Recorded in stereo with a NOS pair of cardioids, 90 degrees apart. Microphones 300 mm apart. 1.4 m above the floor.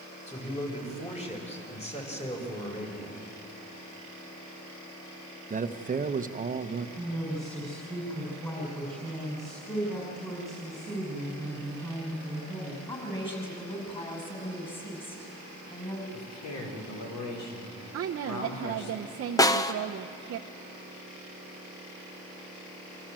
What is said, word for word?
So he loaded four ships and set sail for Arabia. That affair was all one. He noticed her streaking white, which ran straight up towards the sea and behind her head. Operations at the woodpile suddenly ceased, and nobody cared in the liberation. I know that had I been sent to Australia here.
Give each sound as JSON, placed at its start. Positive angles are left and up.
{"t": 0.3, "sound": "a man speaking", "azimuth_deg": 20, "distance_m": 5.5}
{"t": 5.5, "sound": "a man speaking", "azimuth_deg": -25, "distance_m": 1.3}
{"t": 7.0, "sound": "a woman speaking", "azimuth_deg": 10, "distance_m": 5.5}
{"t": 12.9, "sound": "a woman speaking", "azimuth_deg": 15, "distance_m": 8.0}
{"t": 16.1, "sound": "a man speaking", "azimuth_deg": 60, "distance_m": 5.0}
{"t": 17.9, "sound": "a woman speaking", "azimuth_deg": -50, "distance_m": 0.9}
{"t": 19.4, "sound": "a snare drum", "azimuth_deg": 10, "distance_m": 0.9}